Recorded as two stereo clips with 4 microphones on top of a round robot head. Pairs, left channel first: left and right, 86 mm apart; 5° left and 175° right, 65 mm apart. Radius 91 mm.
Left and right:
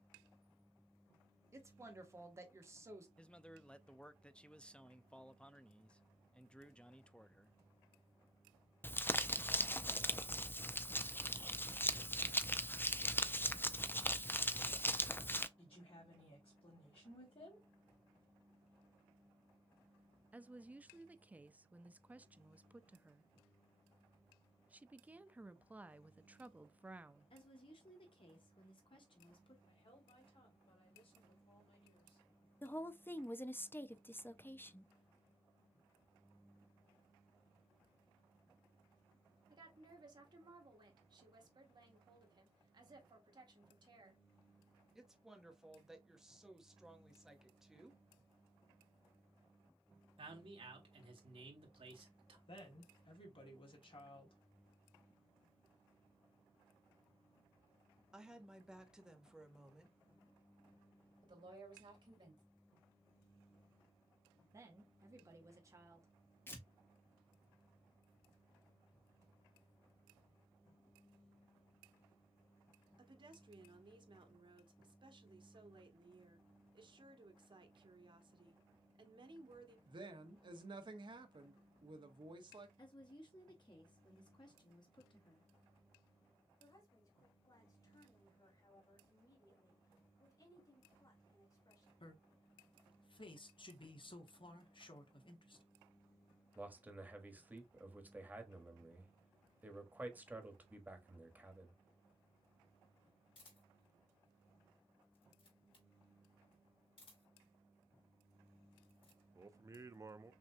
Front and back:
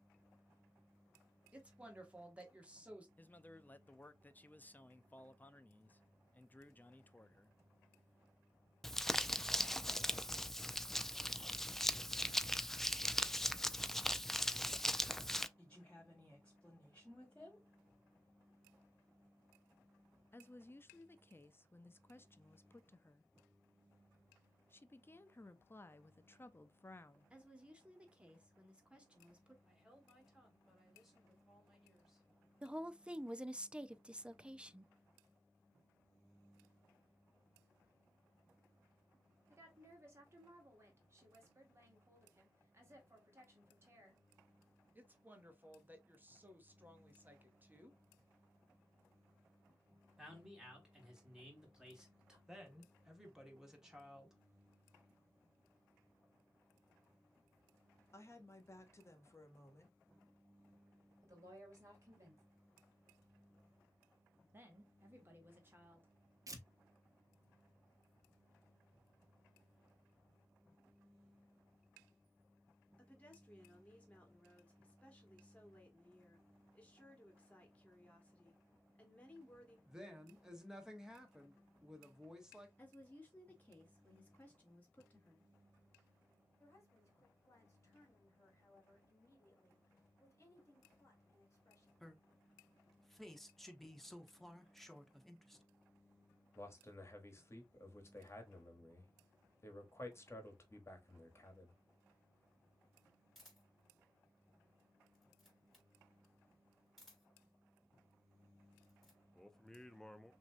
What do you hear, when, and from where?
1.5 s a woman speaking: 115° right, 1.3 m
3.2 s a man speaking: 25° left, 0.6 m
8.8 s crumpling: 80° left, 0.5 m
15.6 s a woman speaking: 85° left, 2.5 m
20.3 s a woman speaking: 25° right, 0.6 m
27.3 s a woman speaking: 110° left, 1.6 m
29.6 s a woman speaking: 100° left, 3 m
32.6 s a woman speaking: 125° left, 0.5 m
39.5 s a woman speaking: 125° right, 1.7 m
45.0 s a woman speaking: 170° right, 1.0 m
50.2 s a man speaking: 95° right, 1.7 m
52.5 s a woman speaking: 100° left, 1.5 m
58.1 s a woman speaking: 10° right, 1.2 m
61.2 s a woman speaking: 125° right, 2.5 m
64.5 s a woman speaking: 130° right, 1.1 m
66.5 s tearing paper: 155° left, 1.0 m
73.0 s a woman speaking: 65° right, 1.3 m
79.9 s a woman speaking: 95° right, 1.1 m
82.8 s a woman speaking: 65° left, 1.5 m
86.6 s a woman speaking: 55° left, 2.5 m
92.0 s a man speaking: 90° left, 1.2 m
96.5 s a man speaking: 25° right, 1.3 m
103.3 s a camera shutter: 90° left, 3 m
109.3 s a man speaking: 70° right, 0.6 m